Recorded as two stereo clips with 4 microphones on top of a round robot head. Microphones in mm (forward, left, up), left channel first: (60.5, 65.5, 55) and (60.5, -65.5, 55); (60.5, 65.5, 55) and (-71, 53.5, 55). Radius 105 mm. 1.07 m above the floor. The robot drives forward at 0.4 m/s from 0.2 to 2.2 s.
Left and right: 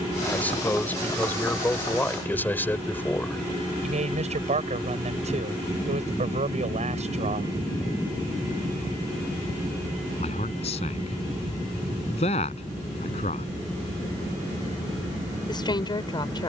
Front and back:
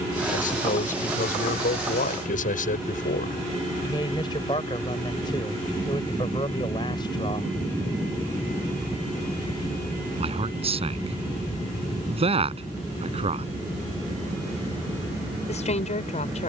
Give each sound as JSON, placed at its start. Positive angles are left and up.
{"t": 0.3, "sound": "a man speaking", "azimuth_deg": 15}
{"t": 3.8, "sound": "a man speaking", "azimuth_deg": -60}
{"t": 10.2, "sound": "a man speaking", "azimuth_deg": 145}
{"t": 15.5, "sound": "a woman speaking", "azimuth_deg": 35}